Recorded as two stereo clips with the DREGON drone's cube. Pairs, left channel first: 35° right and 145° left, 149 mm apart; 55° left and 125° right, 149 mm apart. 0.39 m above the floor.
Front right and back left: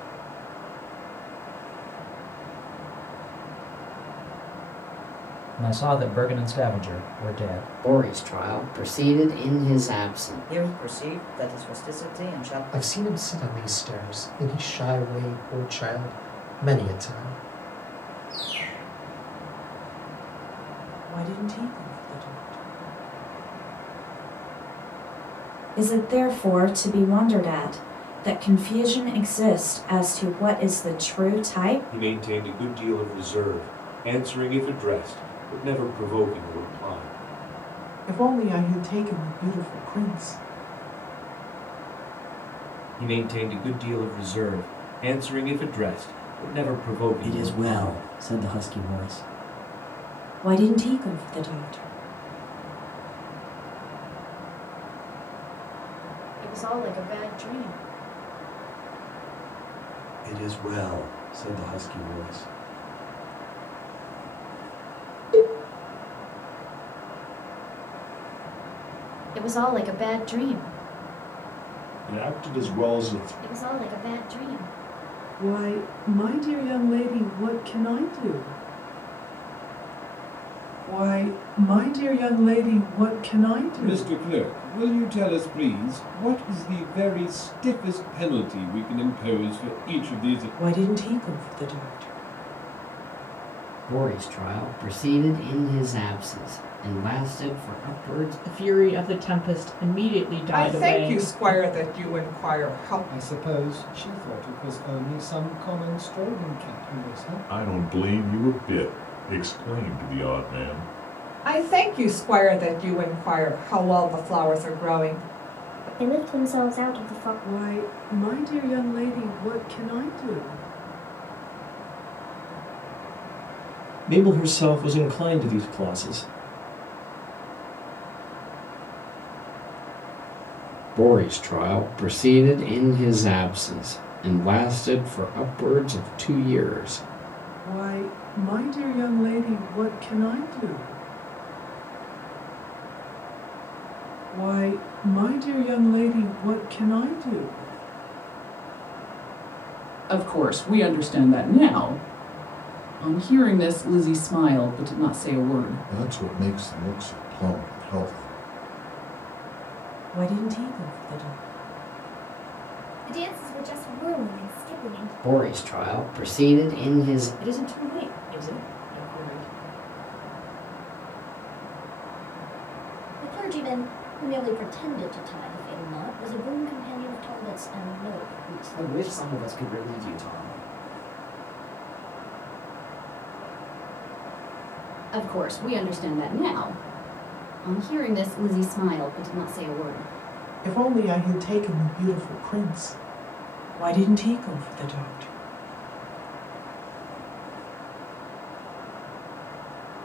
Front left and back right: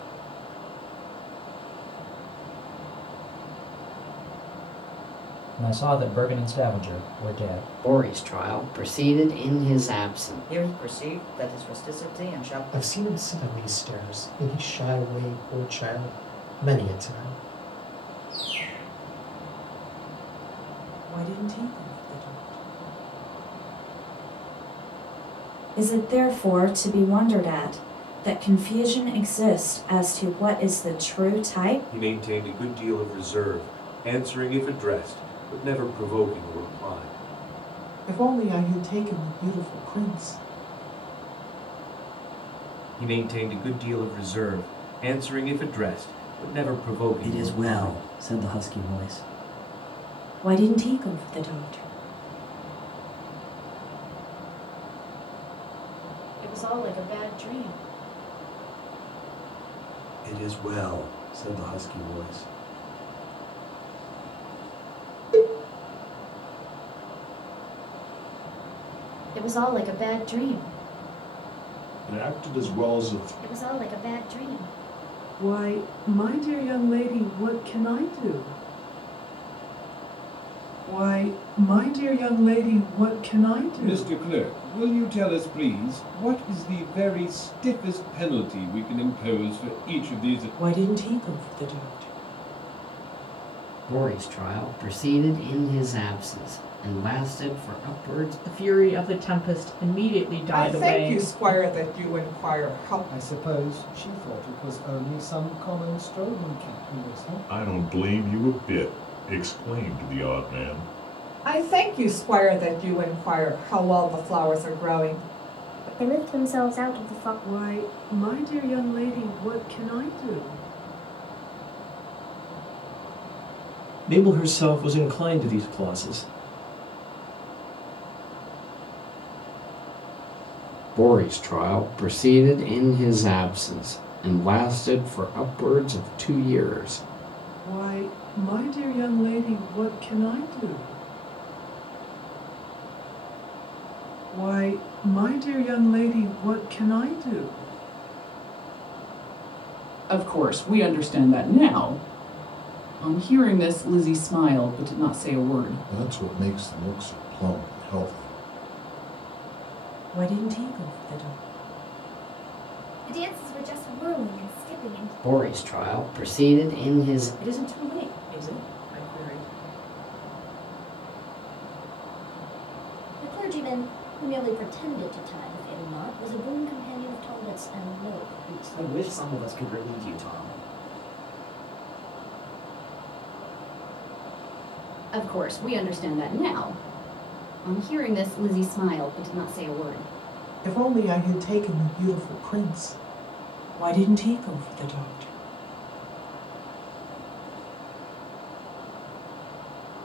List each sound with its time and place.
5.6 s a man speaking: 20° left, 1.1 m
7.8 s a man speaking: 165° left, 0.8 m
10.5 s a man speaking: 115° left, 0.8 m
12.7 s a man speaking: 125° right, 1.3 m
18.3 s a bird: 155° right, 1.7 m
21.1 s a woman speaking: 120° right, 0.9 m
25.8 s a woman speaking: 170° right, 1.2 m
31.9 s a man speaking: 170° right, 2.5 m
38.1 s a woman speaking: 150° right, 1.2 m
43.0 s a man speaking: 35° right, 1.2 m
47.2 s a man speaking: 155° left, 1.4 m
50.4 s a woman speaking: 160° left, 1.4 m
56.4 s a woman speaking: 150° right, 1.8 m
60.2 s a man speaking: 165° right, 2.5 m
65.3 s a cowbell: 170° left, 1.5 m
69.3 s a woman speaking: 125° right, 0.8 m
72.1 s a man speaking: 160° right, 2.5 m
73.4 s a woman speaking: 145° left, 1.8 m
75.4 s a woman speaking: 165° left, 2.0 m
80.9 s a woman speaking: 145° right, 1.6 m
83.7 s a man speaking: 155° left, 2 m
90.6 s a woman speaking: 165° right, 1.7 m
93.9 s a man speaking: 165° left, 2.5 m
98.4 s a woman speaking: 155° left, 1.5 m
100.5 s a woman speaking: 130° right, 1.0 m
103.1 s a man speaking: 175° left, 1.7 m
107.5 s a man speaking: 70° right, 1.2 m
111.5 s a woman speaking: 140° right, 1.1 m
116.0 s a woman speaking: 165° left, 1.3 m
117.4 s a woman speaking: 20° right, 1.2 m
124.1 s a man speaking: 160° right, 2 m
131.0 s a man speaking: 165° left, 1.9 m
137.6 s a woman speaking: 55° left, 0.8 m
144.3 s a woman speaking: 155° left, 1.3 m
150.1 s a woman speaking: 75° right, 1.1 m
155.9 s a man speaking: 160° right, 1.0 m
160.1 s a woman speaking: 165° left, 2.5 m
163.1 s a woman speaking: 160° left, 2 m
165.2 s a man speaking: 170° right, 2.5 m
167.4 s a woman speaking: 165° left, 2.5 m
173.2 s a woman speaking: 155° right, 1.9 m
178.8 s a man speaking: 80° right, 1.2 m
185.1 s a woman speaking: 165° left, 1.4 m
190.6 s a woman speaking: 170° right, 1.8 m
193.8 s a woman speaking: 135° right, 1.7 m